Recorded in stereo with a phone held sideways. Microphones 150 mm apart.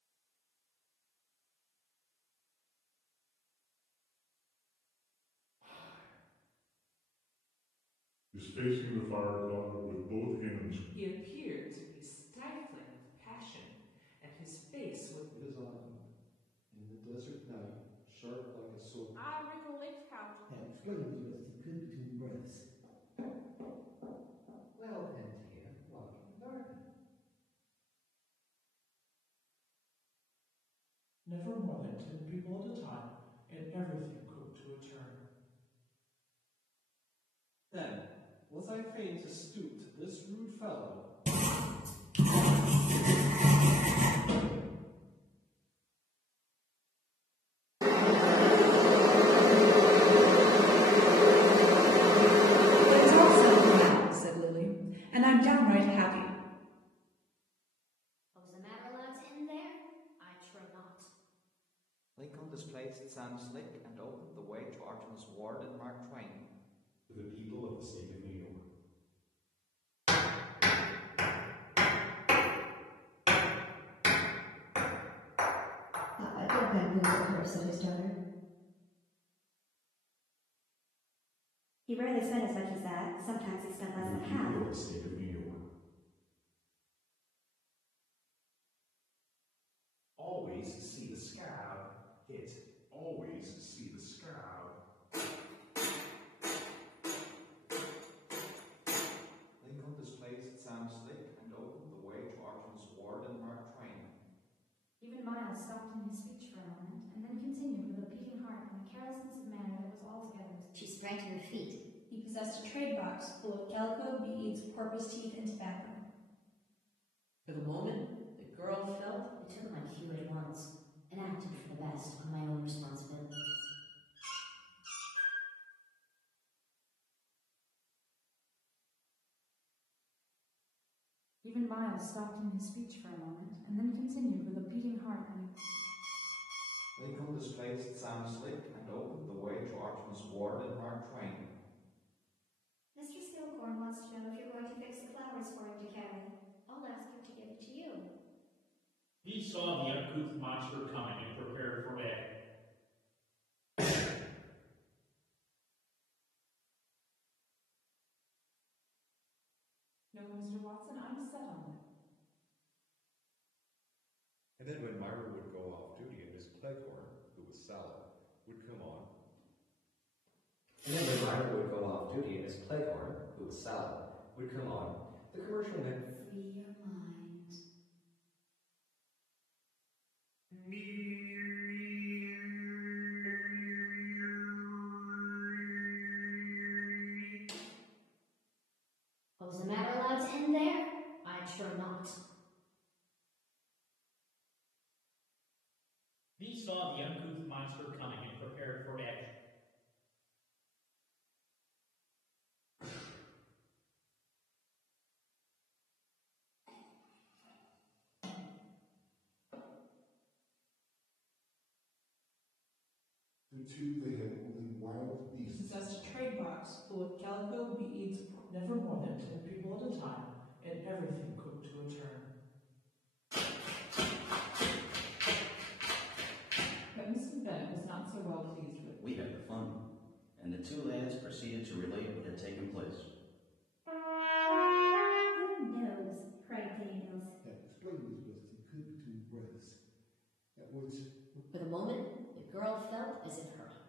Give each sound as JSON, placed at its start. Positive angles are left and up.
{"t": 5.6, "sound": "whispering", "side_deg": -60, "distance_m": 0.7}
{"t": 8.3, "sound": "a man speaking", "side_deg": -60, "distance_m": 1.6}
{"t": 10.9, "sound": "a woman speaking", "side_deg": 65, "distance_m": 0.7}
{"t": 15.3, "sound": "a man speaking", "side_deg": -20, "distance_m": 0.7}
{"t": 19.1, "sound": "a woman speaking", "side_deg": 15, "distance_m": 0.6}
{"t": 20.5, "sound": "a man speaking", "side_deg": -65, "distance_m": 0.6}
{"t": 22.8, "sound": "knocking", "side_deg": -60, "distance_m": 1.4}
{"t": 24.8, "sound": "a man speaking", "side_deg": 30, "distance_m": 1.5}
{"t": 31.3, "sound": "a woman speaking", "side_deg": 50, "distance_m": 1.4}
{"t": 37.7, "sound": "a man speaking", "side_deg": -20, "distance_m": 1.7}
{"t": 41.3, "sound": "writing", "side_deg": -55, "distance_m": 0.5}
{"t": 44.3, "sound": "a thud", "side_deg": -40, "distance_m": 1.6}
{"t": 47.8, "sound": "boiling", "side_deg": -25, "distance_m": 0.5}
{"t": 52.9, "sound": "a woman speaking", "side_deg": -70, "distance_m": 0.5}
{"t": 58.4, "sound": "a woman speaking", "side_deg": -10, "distance_m": 0.8}
{"t": 62.2, "sound": "a man speaking", "side_deg": -5, "distance_m": 0.5}
{"t": 67.1, "sound": "a man speaking", "side_deg": -55, "distance_m": 1.4}
{"t": 70.1, "sound": "hammering", "side_deg": -50, "distance_m": 1.6}
{"t": 76.2, "sound": "a woman speaking", "side_deg": 35, "distance_m": 1.9}
{"t": 81.9, "sound": "a woman speaking", "side_deg": 0, "distance_m": 0.5}
{"t": 84.0, "sound": "a man speaking", "side_deg": -5, "distance_m": 1.9}
{"t": 90.2, "sound": "a man speaking", "side_deg": -45, "distance_m": 1.0}
{"t": 92.9, "sound": "a man speaking", "side_deg": 10, "distance_m": 1.8}
{"t": 95.1, "sound": "a rattle", "side_deg": 20, "distance_m": 0.6}
{"t": 99.6, "sound": "a man speaking", "side_deg": -10, "distance_m": 1.7}
{"t": 105.0, "sound": "a woman speaking", "side_deg": -10, "distance_m": 1.8}
{"t": 110.8, "sound": "a woman speaking", "side_deg": -60, "distance_m": 0.8}
{"t": 112.1, "sound": "a woman speaking", "side_deg": 50, "distance_m": 0.9}
{"t": 117.5, "sound": "a woman speaking", "side_deg": -60, "distance_m": 0.8}
{"t": 119.4, "sound": "a woman speaking", "side_deg": -55, "distance_m": 1.5}
{"t": 123.3, "sound": "a squeak", "side_deg": 10, "distance_m": 1.9}
{"t": 125.2, "sound": "a flute", "side_deg": -55, "distance_m": 1.0}
{"t": 131.4, "sound": "a woman speaking", "side_deg": -25, "distance_m": 0.7}
{"t": 135.6, "sound": "an alarm clock", "side_deg": 25, "distance_m": 1.8}
{"t": 137.0, "sound": "a man speaking", "side_deg": -20, "distance_m": 1.5}
{"t": 142.9, "sound": "a woman speaking", "side_deg": -65, "distance_m": 1.7}
{"t": 146.7, "sound": "a woman speaking", "side_deg": 55, "distance_m": 0.7}
{"t": 149.2, "sound": "a man speaking", "side_deg": -40, "distance_m": 1.8}
{"t": 153.8, "sound": "breathing", "side_deg": 50, "distance_m": 1.2}
{"t": 160.1, "sound": "a woman speaking", "side_deg": -30, "distance_m": 1.2}
{"t": 164.6, "sound": "a man speaking", "side_deg": -75, "distance_m": 0.5}
{"t": 169.4, "sound": "a splash", "side_deg": 60, "distance_m": 0.8}
{"t": 170.8, "sound": "a man speaking", "side_deg": 30, "distance_m": 1.6}
{"t": 176.0, "sound": "a woman speaking", "side_deg": -25, "distance_m": 0.9}
{"t": 180.5, "sound": "singing", "side_deg": 60, "distance_m": 1.0}
{"t": 187.5, "sound": "a snare drum", "side_deg": 5, "distance_m": 0.6}
{"t": 189.4, "sound": "a woman speaking", "side_deg": -45, "distance_m": 0.6}
{"t": 196.4, "sound": "a man speaking", "side_deg": 70, "distance_m": 0.9}
{"t": 202.8, "sound": "breathing", "side_deg": 30, "distance_m": 1.1}
{"t": 206.7, "sound": "a clink", "side_deg": 20, "distance_m": 0.8}
{"t": 213.5, "sound": "a man speaking", "side_deg": -35, "distance_m": 1.6}
{"t": 215.4, "sound": "a woman speaking", "side_deg": 40, "distance_m": 1.5}
{"t": 218.5, "sound": "a woman speaking", "side_deg": -65, "distance_m": 1.6}
{"t": 223.3, "sound": "crumpling", "side_deg": -20, "distance_m": 1.2}
{"t": 226.9, "sound": "a woman speaking", "side_deg": -65, "distance_m": 1.1}
{"t": 229.0, "sound": "a man speaking", "side_deg": 0, "distance_m": 0.7}
{"t": 233.9, "sound": "a trumpet", "side_deg": -45, "distance_m": 0.6}
{"t": 235.3, "sound": "a woman speaking", "side_deg": 0, "distance_m": 1.6}
{"t": 237.4, "sound": "a man speaking", "side_deg": -85, "distance_m": 1.0}
{"t": 241.5, "sound": "a woman speaking", "side_deg": -40, "distance_m": 0.6}